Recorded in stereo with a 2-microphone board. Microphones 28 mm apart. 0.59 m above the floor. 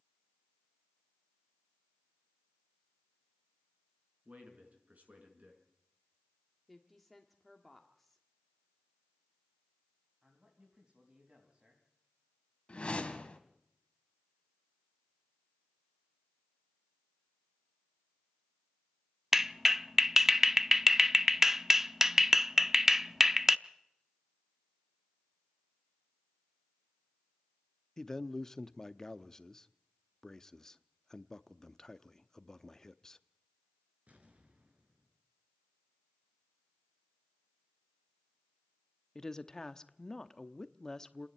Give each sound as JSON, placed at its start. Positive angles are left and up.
{"t": 4.2, "sound": "a man speaking", "side_deg": -75, "distance_m": 6.5}
{"t": 6.7, "sound": "a woman speaking", "side_deg": 10, "distance_m": 1.6}
{"t": 10.2, "sound": "a man speaking", "side_deg": -40, "distance_m": 4.5}
{"t": 12.7, "sound": "a whoosh", "side_deg": 35, "distance_m": 2.5}
{"t": 19.3, "sound": "a clap", "side_deg": -20, "distance_m": 0.6}
{"t": 28.0, "sound": "a man speaking", "side_deg": 20, "distance_m": 0.8}
{"t": 34.1, "sound": "an explosion", "side_deg": -55, "distance_m": 3.5}
{"t": 39.1, "sound": "a woman speaking", "side_deg": 25, "distance_m": 0.9}